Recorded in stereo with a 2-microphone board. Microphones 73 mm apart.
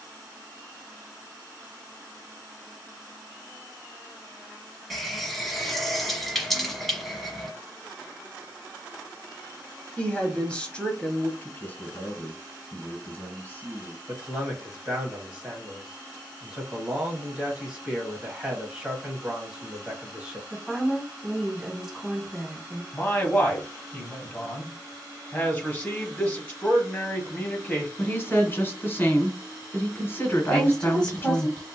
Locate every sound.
4.9 s a running tap: centre (ahead or behind), 1.2 m
10.0 s a woman speaking: 15° left (ahead or behind), 1.0 m
11.4 s a man speaking: 20° left (ahead or behind), 2.0 m
14.1 s a man speaking: 15° right (ahead or behind), 1.1 m
20.5 s a woman speaking: 5° right (ahead or behind), 1.6 m
22.9 s a man speaking: 25° left (ahead or behind), 1.7 m
28.0 s a woman speaking: 25° left (ahead or behind), 1.7 m
30.5 s a woman speaking: 10° left (ahead or behind), 1.7 m